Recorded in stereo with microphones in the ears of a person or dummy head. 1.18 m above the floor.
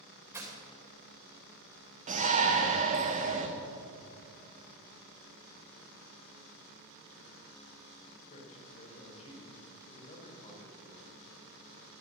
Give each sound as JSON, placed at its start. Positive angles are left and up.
{"t": 0.3, "sound": "breaking glass", "side_deg": -20, "distance_m": 3.0}
{"t": 2.1, "sound": "a shout", "side_deg": -45, "distance_m": 2.0}
{"t": 8.3, "sound": "a man speaking", "side_deg": 40, "distance_m": 4.0}